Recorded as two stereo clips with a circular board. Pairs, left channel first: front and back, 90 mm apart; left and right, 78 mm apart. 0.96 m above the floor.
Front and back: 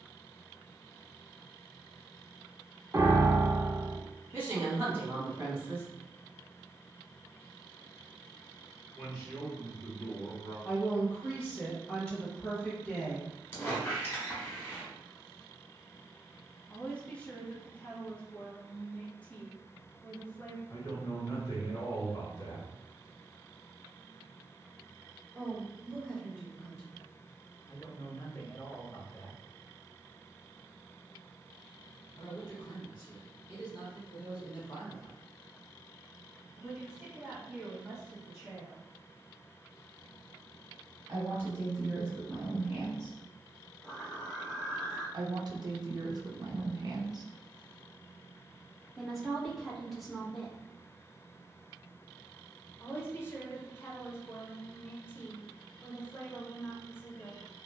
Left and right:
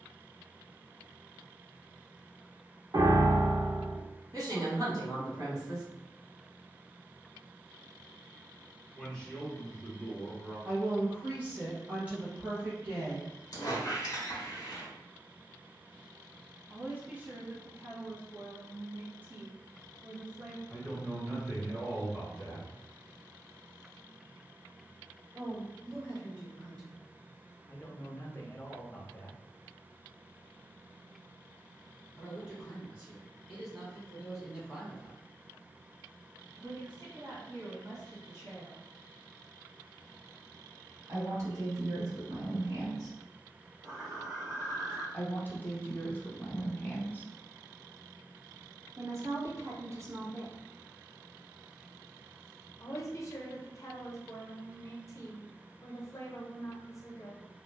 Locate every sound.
2.9 s a piano: 120° right, 0.5 m
4.3 s a woman speaking: 115° right, 1.2 m
8.9 s a man speaking: 15° left, 0.9 m
10.7 s a woman speaking: 45° right, 0.7 m
13.5 s a squeak: 65° left, 0.9 m
16.7 s a woman speaking: 50° right, 0.6 m
20.7 s a man speaking: 25° right, 1.1 m
25.4 s a woman speaking: 105° right, 1.3 m
27.7 s a man speaking: 45° left, 0.6 m
32.2 s a man speaking: 15° right, 1.2 m
36.6 s a woman speaking: 100° right, 1.4 m
41.1 s a woman speaking: 120° right, 1.3 m
43.8 s a bird: 75° right, 1.2 m
45.1 s a woman speaking: 150° left, 0.5 m
49.0 s a woman speaking: 90° right, 0.7 m
52.8 s a woman speaking: 55° left, 0.7 m